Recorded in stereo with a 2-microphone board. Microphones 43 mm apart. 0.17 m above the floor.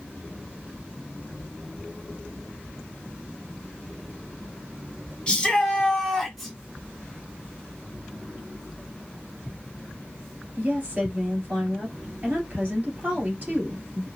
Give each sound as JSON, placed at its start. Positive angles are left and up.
{"t": 5.3, "sound": "a shout", "side_deg": 20, "distance_m": 1.1}
{"t": 10.6, "sound": "a woman speaking", "side_deg": -35, "distance_m": 2.5}